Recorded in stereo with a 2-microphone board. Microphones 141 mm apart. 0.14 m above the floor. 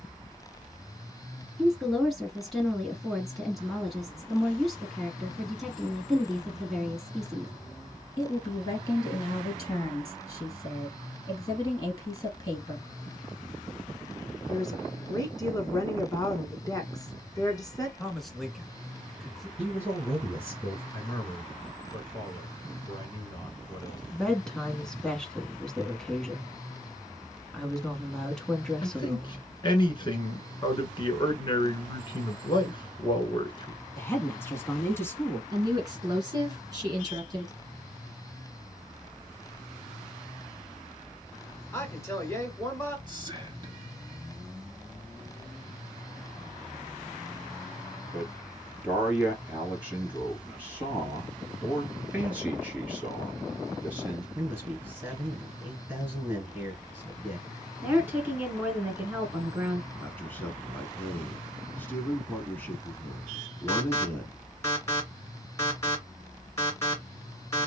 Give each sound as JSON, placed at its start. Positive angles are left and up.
{"t": 1.6, "sound": "a woman speaking", "side_deg": 0, "distance_m": 1.3}
{"t": 8.2, "sound": "a woman speaking", "side_deg": 25, "distance_m": 2.0}
{"t": 14.5, "sound": "a woman speaking", "side_deg": 25, "distance_m": 1.3}
{"t": 18.0, "sound": "a man speaking", "side_deg": 0, "distance_m": 1.3}
{"t": 19.6, "sound": "a man speaking", "side_deg": -15, "distance_m": 1.6}
{"t": 20.9, "sound": "a man speaking", "side_deg": 30, "distance_m": 1.5}
{"t": 24.1, "sound": "a woman speaking", "side_deg": 5, "distance_m": 1.2}
{"t": 28.8, "sound": "a man speaking", "side_deg": 35, "distance_m": 1.3}
{"t": 34.0, "sound": "a woman speaking", "side_deg": 15, "distance_m": 1.1}
{"t": 35.5, "sound": "a woman speaking", "side_deg": -25, "distance_m": 1.8}
{"t": 41.7, "sound": "a man speaking", "side_deg": 20, "distance_m": 1.7}
{"t": 43.1, "sound": "whispering", "side_deg": -30, "distance_m": 1.5}
{"t": 48.1, "sound": "a man speaking", "side_deg": -10, "distance_m": 2.5}
{"t": 54.4, "sound": "a man speaking", "side_deg": -15, "distance_m": 2.0}
{"t": 57.8, "sound": "a woman speaking", "side_deg": -15, "distance_m": 1.9}
{"t": 60.0, "sound": "a man speaking", "side_deg": 15, "distance_m": 1.3}
{"t": 63.7, "sound": "an alarm", "side_deg": 20, "distance_m": 1.9}